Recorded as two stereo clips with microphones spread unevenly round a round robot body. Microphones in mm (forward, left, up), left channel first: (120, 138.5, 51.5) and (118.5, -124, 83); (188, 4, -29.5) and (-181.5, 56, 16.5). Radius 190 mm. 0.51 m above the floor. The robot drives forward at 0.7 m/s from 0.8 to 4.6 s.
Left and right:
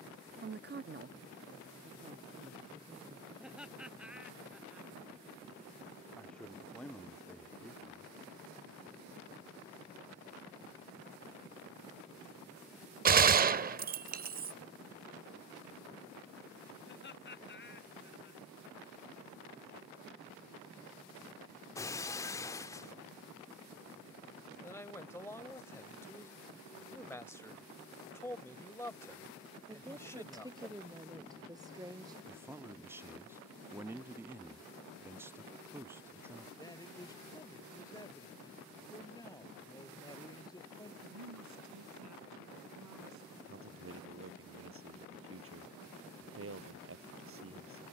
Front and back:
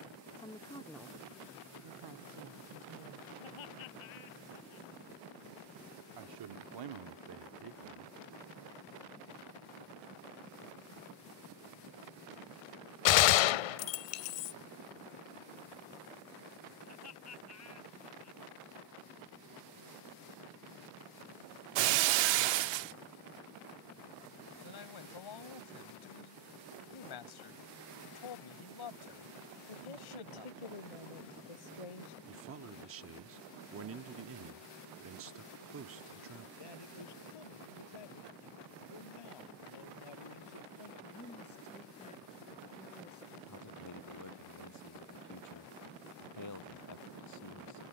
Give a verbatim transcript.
From the Cardinal. I shouldn't blame them if they hate me. Then I went along with him to the master, who told me he loved him. At that particular moment, the strange... He followed the chaise, went into the inn, then stuck close to the trap. And it was covered with evidence, for now no matter is upon whose taking it. What a great awakening is the creature, pale and acting seriously.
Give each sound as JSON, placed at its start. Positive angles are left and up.
{"t": 0.4, "sound": "a woman speaking", "azimuth_deg": -65}
{"t": 3.4, "sound": "laughter", "azimuth_deg": -5}
{"t": 6.2, "sound": "a man speaking", "azimuth_deg": 170}
{"t": 13.1, "sound": "a gunshot", "azimuth_deg": -35}
{"t": 16.9, "sound": "laughter", "azimuth_deg": 40}
{"t": 21.8, "sound": "breaking glass", "azimuth_deg": 165}
{"t": 24.6, "sound": "a man speaking", "azimuth_deg": 10}
{"t": 29.7, "sound": "a woman speaking", "azimuth_deg": -15}
{"t": 32.3, "sound": "a man speaking", "azimuth_deg": -175}
{"t": 36.6, "sound": "a man speaking", "azimuth_deg": 15}
{"t": 41.0, "sound": "a woman speaking", "azimuth_deg": -85}
{"t": 43.5, "sound": "a man speaking", "azimuth_deg": -55}